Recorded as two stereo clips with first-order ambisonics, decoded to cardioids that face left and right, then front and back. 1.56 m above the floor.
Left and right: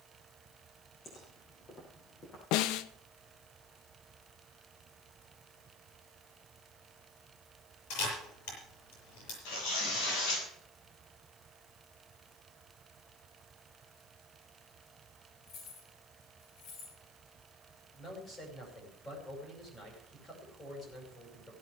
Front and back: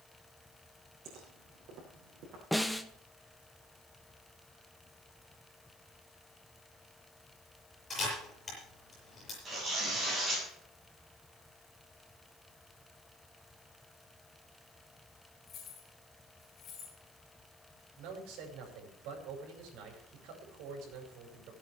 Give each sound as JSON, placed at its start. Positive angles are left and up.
{"t": 1.1, "sound": "footsteps", "azimuth_deg": 155, "distance_m": 5.0}
{"t": 2.5, "sound": "a snare drum", "azimuth_deg": 90, "distance_m": 0.6}
{"t": 7.9, "sound": "a camera shutter", "azimuth_deg": 80, "distance_m": 7.0}
{"t": 9.4, "sound": "tearing paper", "azimuth_deg": 110, "distance_m": 7.0}
{"t": 15.5, "sound": "keys jangling", "azimuth_deg": 60, "distance_m": 4.0}
{"t": 18.0, "sound": "a man speaking", "azimuth_deg": 160, "distance_m": 5.5}